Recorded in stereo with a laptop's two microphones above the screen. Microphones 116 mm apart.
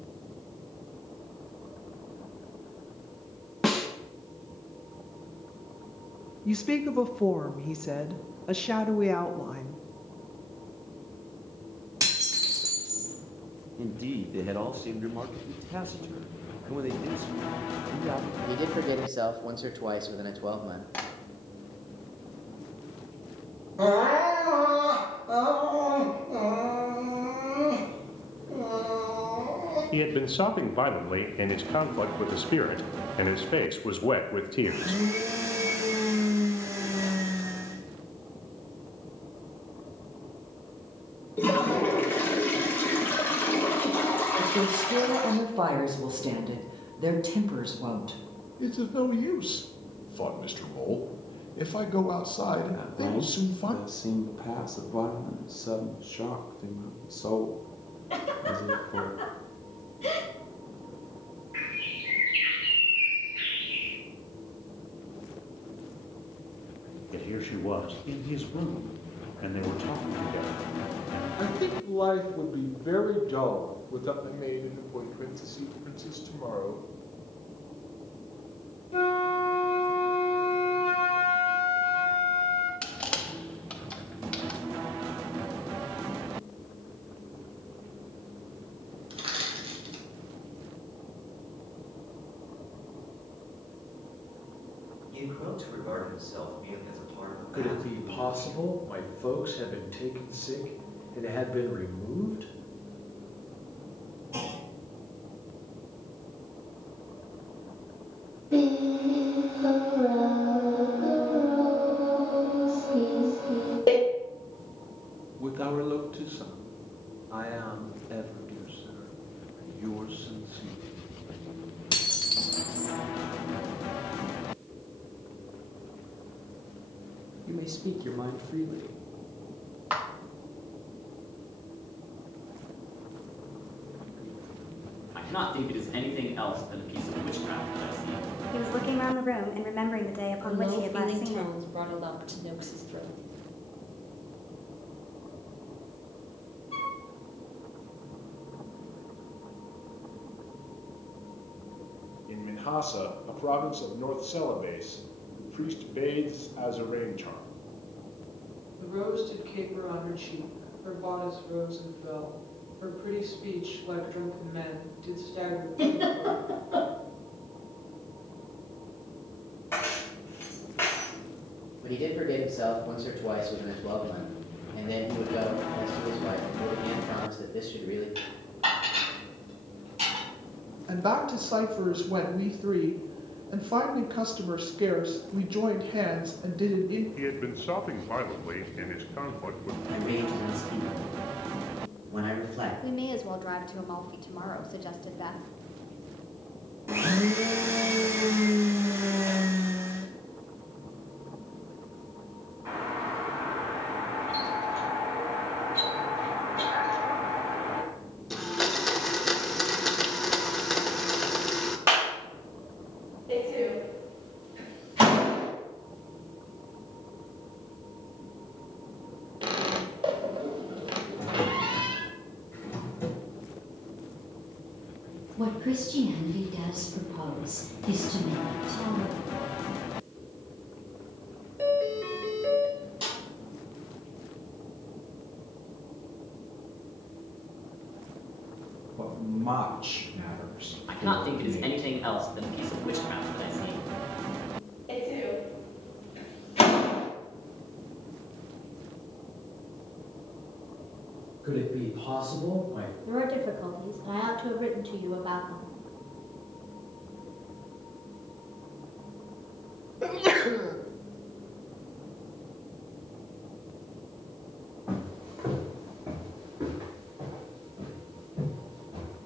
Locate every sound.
3.6 s a snare drum: centre (ahead or behind), 0.9 m
6.5 s a woman speaking: 5° left (ahead or behind), 0.5 m
12.0 s dishes clattering: 30° right (ahead or behind), 0.9 m
13.8 s a man speaking: 20° right (ahead or behind), 0.6 m
18.4 s a man speaking: 40° right (ahead or behind), 0.6 m
20.9 s tapping: 15° left (ahead or behind), 1.3 m
23.8 s crying: 30° right (ahead or behind), 2 m
29.9 s a man speaking: 50° left (ahead or behind), 0.6 m
34.6 s a blender: 25° right (ahead or behind), 0.7 m
41.4 s a toilet flushing: 20° left (ahead or behind), 1.0 m
44.4 s a woman speaking: 45° right (ahead or behind), 1.1 m
48.6 s a man speaking: 50° left (ahead or behind), 0.8 m
52.7 s a man speaking: 35° left (ahead or behind), 0.7 m
58.1 s a giggle: 85° left, 1.1 m
61.5 s a bird: 30° right (ahead or behind), 2.5 m
67.1 s a man speaking: 70° left (ahead or behind), 0.8 m
71.4 s a man speaking: 40° left (ahead or behind), 0.9 m
74.2 s a man speaking: 35° left (ahead or behind), 0.8 m
78.9 s a flute: 70° left (ahead or behind), 0.7 m
82.8 s crushing: 10° left (ahead or behind), 0.7 m
89.1 s crushing: 60° right (ahead or behind), 1.2 m
95.1 s a man speaking: 50° right (ahead or behind), 3.5 m
97.5 s a man speaking: 20° left (ahead or behind), 1.1 m
104.3 s a clunk: 25° right (ahead or behind), 1.0 m
108.5 s singing: 25° right (ahead or behind), 2.0 m
113.9 s a door slam: 40° left (ahead or behind), 1.6 m
115.4 s a man speaking: 20° right (ahead or behind), 1.2 m
121.9 s dishes clattering: 45° left (ahead or behind), 0.5 m
127.5 s a man speaking: 35° right (ahead or behind), 0.6 m
129.9 s a clap: 15° right (ahead or behind), 1.2 m
135.2 s a man speaking: 25° left (ahead or behind), 2 m
138.5 s a woman speaking: 20° left (ahead or behind), 0.9 m
140.4 s a woman speaking: 80° right, 1.0 m
146.7 s a flute: 65° left (ahead or behind), 0.6 m
152.3 s a man speaking: 80° left, 0.9 m
158.8 s a woman speaking: 75° right (ahead or behind), 3.5 m
165.8 s a giggle: 30° right (ahead or behind), 2.5 m
169.7 s keys jangling: 20° left (ahead or behind), 1.2 m
171.8 s a man speaking: 45° left (ahead or behind), 1.2 m
178.2 s dishes clattering: 80° right, 4 m
180.9 s a woman speaking: 50° right (ahead or behind), 1.1 m
187.2 s a man speaking: 20° left (ahead or behind), 0.7 m
189.9 s a man speaking: 60° right (ahead or behind), 2.5 m
192.8 s a woman speaking: 45° left (ahead or behind), 0.7 m
196.9 s a blender: 25° right (ahead or behind), 0.5 m
202.7 s a doorbell: 30° right (ahead or behind), 3.5 m
208.3 s a blender: centre (ahead or behind), 0.8 m
211.9 s a clap: 25° right (ahead or behind), 2.0 m
213.3 s a door slam: 55° right (ahead or behind), 4 m
219.4 s a squeak: 50° right (ahead or behind), 0.6 m
221.2 s a drawer: 20° left (ahead or behind), 1.2 m
225.4 s a woman speaking: 45° right (ahead or behind), 1.1 m
231.6 s a doorbell: 20° right (ahead or behind), 1.3 m
233.0 s a snare drum: 55° right (ahead or behind), 3 m
239.0 s a man speaking: 60° right (ahead or behind), 1.0 m
240.9 s a man speaking: 25° left (ahead or behind), 1.8 m
244.9 s a door slam: 70° left (ahead or behind), 1.3 m
251.4 s a man speaking: 55° right (ahead or behind), 2.5 m
253.1 s a woman speaking: 55° right (ahead or behind), 1.4 m
260.0 s a sneeze: 5° right (ahead or behind), 0.8 m
264.9 s footsteps: 10° right (ahead or behind), 2 m; by 269.3 s 55° right (ahead or behind), 4.5 m